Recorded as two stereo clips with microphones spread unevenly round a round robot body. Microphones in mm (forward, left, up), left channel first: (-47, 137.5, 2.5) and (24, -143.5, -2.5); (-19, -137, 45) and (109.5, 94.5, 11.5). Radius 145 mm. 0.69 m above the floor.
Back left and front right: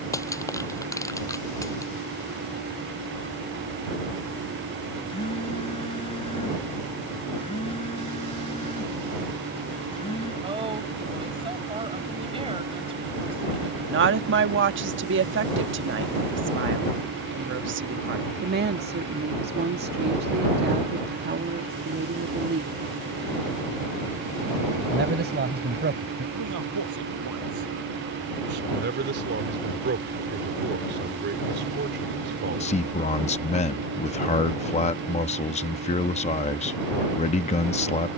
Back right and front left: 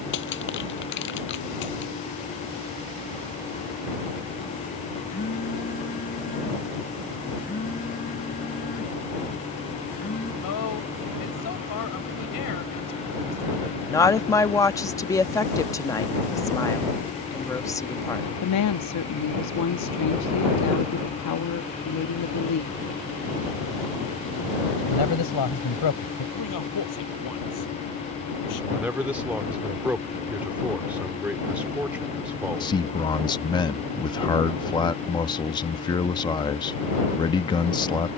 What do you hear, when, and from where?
0.1 s crushing: 175° right
5.1 s a phone buzzing: 175° left
10.4 s a woman speaking: 150° right
13.9 s a woman speaking: 35° right
18.4 s a woman speaking: 125° right
24.9 s a man speaking: 135° right
26.4 s a man speaking: 110° right
28.7 s a man speaking: 20° right
32.6 s a man speaking: 165° left